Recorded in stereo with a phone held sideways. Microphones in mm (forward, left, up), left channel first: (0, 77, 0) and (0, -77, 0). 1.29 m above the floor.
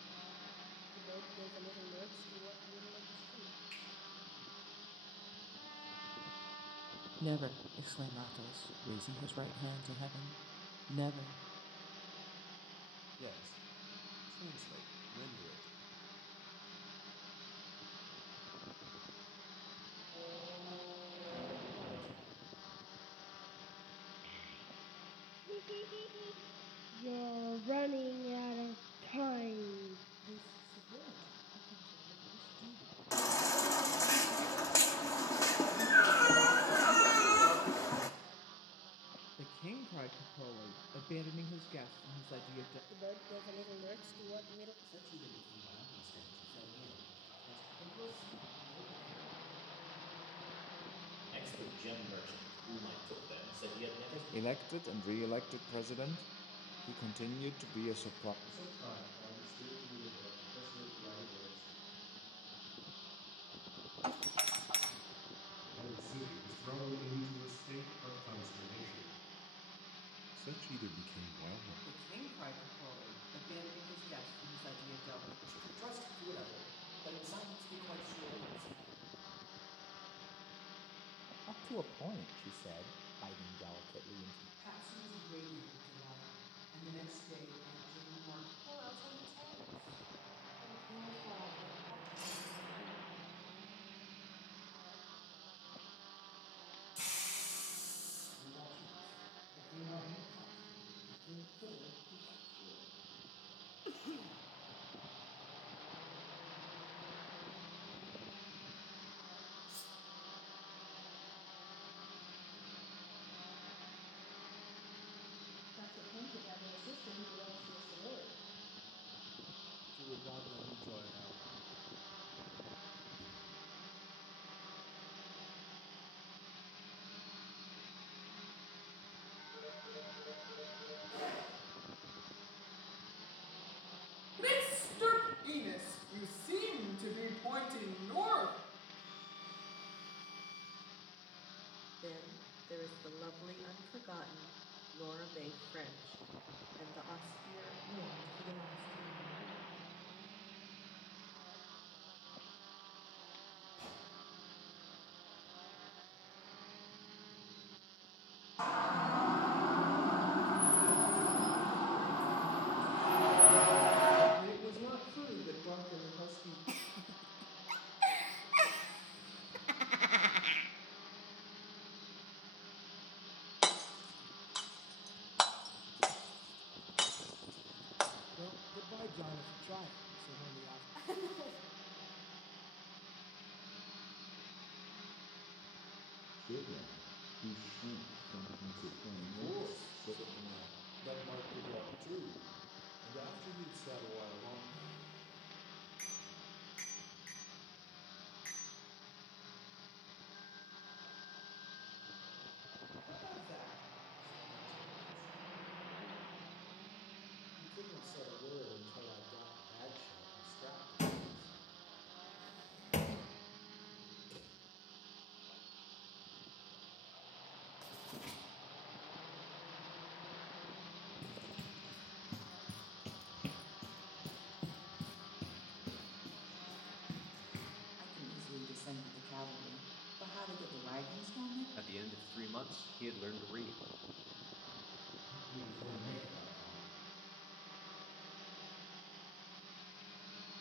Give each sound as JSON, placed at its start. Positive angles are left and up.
{"t": 0.9, "sound": "a woman speaking", "side_deg": -70, "distance_m": 0.9}
{"t": 3.7, "sound": "a finger snap", "side_deg": -5, "distance_m": 6.5}
{"t": 5.6, "sound": "a trumpet", "side_deg": 75, "distance_m": 2.5}
{"t": 7.2, "sound": "a woman speaking", "side_deg": -35, "distance_m": 0.5}
{"t": 13.2, "sound": "a man speaking", "side_deg": -40, "distance_m": 0.9}
{"t": 20.1, "sound": "a squeak", "side_deg": -30, "distance_m": 3.0}
{"t": 24.2, "sound": "a child speaking", "side_deg": -50, "distance_m": 0.6}
{"t": 30.2, "sound": "a woman speaking", "side_deg": -35, "distance_m": 7.0}
{"t": 33.1, "sound": "a baby crying", "side_deg": 25, "distance_m": 0.8}
{"t": 39.4, "sound": "a woman speaking", "side_deg": 80, "distance_m": 0.6}
{"t": 42.9, "sound": "a woman speaking", "side_deg": -75, "distance_m": 0.6}
{"t": 44.8, "sound": "a man speaking", "side_deg": 80, "distance_m": 3.5}
{"t": 47.8, "sound": "a man speaking", "side_deg": 5, "distance_m": 5.5}
{"t": 51.3, "sound": "a man speaking", "side_deg": -50, "distance_m": 5.0}
{"t": 54.3, "sound": "a man speaking", "side_deg": 50, "distance_m": 0.5}
{"t": 58.4, "sound": "a man speaking", "side_deg": 30, "distance_m": 7.5}
{"t": 64.0, "sound": "a doorbell", "side_deg": -45, "distance_m": 0.6}
{"t": 65.6, "sound": "a man speaking", "side_deg": -25, "distance_m": 8.0}
{"t": 70.4, "sound": "a man speaking", "side_deg": -85, "distance_m": 0.7}
{"t": 71.8, "sound": "a woman speaking", "side_deg": 15, "distance_m": 3.5}
{"t": 75.5, "sound": "a man speaking", "side_deg": -25, "distance_m": 5.5}
{"t": 81.5, "sound": "a man speaking", "side_deg": 15, "distance_m": 0.7}
{"t": 84.6, "sound": "a woman speaking", "side_deg": 85, "distance_m": 9.5}
{"t": 88.7, "sound": "a woman speaking", "side_deg": -10, "distance_m": 5.5}
{"t": 92.0, "sound": "a dropped coin", "side_deg": 65, "distance_m": 2.5}
{"t": 97.0, "sound": "a hiss", "side_deg": 55, "distance_m": 4.5}
{"t": 98.4, "sound": "a man speaking", "side_deg": 90, "distance_m": 8.0}
{"t": 103.8, "sound": "a cough", "side_deg": 45, "distance_m": 0.8}
{"t": 109.7, "sound": "cutlery clinking", "side_deg": -20, "distance_m": 1.6}
{"t": 115.8, "sound": "a woman speaking", "side_deg": 35, "distance_m": 2.0}
{"t": 120.0, "sound": "a man speaking", "side_deg": 20, "distance_m": 1.6}
{"t": 123.2, "sound": "tapping", "side_deg": 5, "distance_m": 7.0}
{"t": 129.4, "sound": "a phone ringing", "side_deg": 30, "distance_m": 8.5}
{"t": 131.1, "sound": "a scream", "side_deg": 80, "distance_m": 9.0}
{"t": 134.4, "sound": "a shout", "side_deg": -30, "distance_m": 3.5}
{"t": 139.0, "sound": "a violin", "side_deg": -75, "distance_m": 3.0}
{"t": 142.0, "sound": "a woman speaking", "side_deg": 10, "distance_m": 2.5}
{"t": 147.8, "sound": "a woman speaking", "side_deg": -35, "distance_m": 3.5}
{"t": 153.8, "sound": "a whoosh", "side_deg": 50, "distance_m": 6.0}
{"t": 158.6, "sound": "a siren", "side_deg": 20, "distance_m": 3.0}
{"t": 164.3, "sound": "a woman speaking", "side_deg": 50, "distance_m": 4.5}
{"t": 166.7, "sound": "a giggle", "side_deg": -55, "distance_m": 0.7}
{"t": 173.6, "sound": "hammering", "side_deg": 0, "distance_m": 0.7}
{"t": 178.4, "sound": "a man speaking", "side_deg": -30, "distance_m": 0.9}
{"t": 180.9, "sound": "laughter", "side_deg": -5, "distance_m": 1.5}
{"t": 186.4, "sound": "a man speaking", "side_deg": 65, "distance_m": 1.5}
{"t": 189.1, "sound": "a man speaking", "side_deg": -50, "distance_m": 3.5}
{"t": 194.7, "sound": "a bicycle bell", "side_deg": 10, "distance_m": 5.0}
{"t": 200.3, "sound": "a flute", "side_deg": 35, "distance_m": 4.5}
{"t": 203.1, "sound": "a woman speaking", "side_deg": 85, "distance_m": 5.5}
{"t": 207.6, "sound": "a man speaking", "side_deg": 75, "distance_m": 3.5}
{"t": 211.0, "sound": "a door slam", "side_deg": 55, "distance_m": 1.0}
{"t": 214.3, "sound": "a drawer", "side_deg": 55, "distance_m": 6.5}
{"t": 217.8, "sound": "writing", "side_deg": -5, "distance_m": 3.0}
{"t": 221.2, "sound": "running footsteps", "side_deg": -45, "distance_m": 1.8}
{"t": 228.0, "sound": "a woman speaking", "side_deg": -20, "distance_m": 3.0}
{"t": 231.8, "sound": "a man speaking", "side_deg": -10, "distance_m": 1.6}
{"t": 235.2, "sound": "a man speaking", "side_deg": 70, "distance_m": 9.0}